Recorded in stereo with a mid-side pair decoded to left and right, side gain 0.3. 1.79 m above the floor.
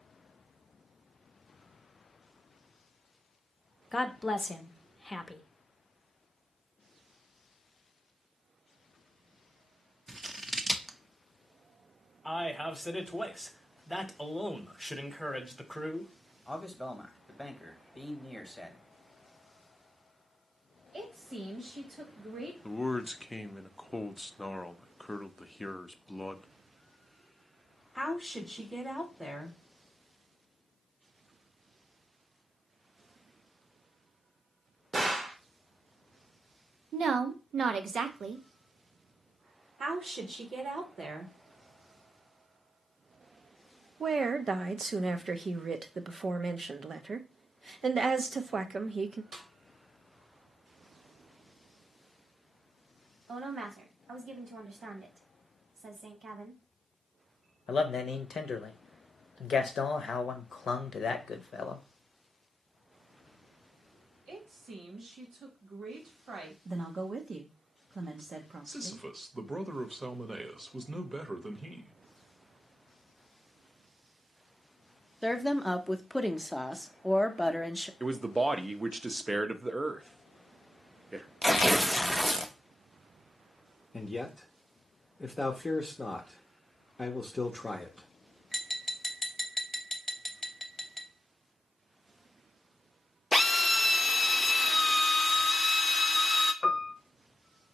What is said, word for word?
God bless him, happy. I have said it twice. That alone should encourage the crew. August Belmar, the banker, being near, said. It seems she took great... The words came in a cold snarl that curdled the hearer's blood. How should she get out there? No, not exactly. How should she get out there? Ware died soon after he writ the before-mentioned letter, and as to Thwackum, he can... Oh no, master. I was given to understand it, says Saint Kavin. I loved that name tenderly, and Gaston, how one clung to that good fellow. It seems she took great fright. Then I'll go with you, Clement said promptly. Sisyphus, the brother of Salmoneus, was no better than he. Serve them up with pudding sauce, or butter and sugar. It was the body which despaired of the earth. Yeah. And yet, if thou fearest not, I will still try it.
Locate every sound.
3.9 s a woman speaking: 35° left, 0.7 m
10.1 s scissors: 25° right, 0.6 m
12.2 s a man speaking: straight ahead, 1.0 m
16.5 s a man speaking: 10° left, 1.1 m
20.9 s a woman speaking: 45° right, 1.0 m
22.6 s a man speaking: 20° left, 0.6 m
27.9 s a woman speaking: 5° left, 1.0 m
34.9 s a gunshot: 60° right, 0.9 m
36.9 s a woman speaking: 70° right, 0.6 m
39.8 s a woman speaking: 60° right, 1.0 m
44.0 s a woman speaking: 55° right, 0.5 m
49.3 s a snare drum: 70° right, 1.2 m
53.3 s a woman speaking: 65° right, 1.3 m
57.7 s a man speaking: 65° left, 0.7 m
64.3 s a woman speaking: 65° right, 1.3 m
66.7 s a woman speaking: 55° right, 0.6 m
68.7 s a man speaking: 30° right, 0.9 m
75.2 s a woman speaking: 10° left, 0.7 m
78.0 s a man speaking: 25° right, 0.6 m
81.4 s tearing paper: 25° left, 0.6 m
83.9 s a man speaking: 30° left, 0.7 m
88.5 s tapping: 30° left, 0.9 m
93.3 s a drill: 40° left, 0.6 m
96.6 s a piano: 55° left, 0.7 m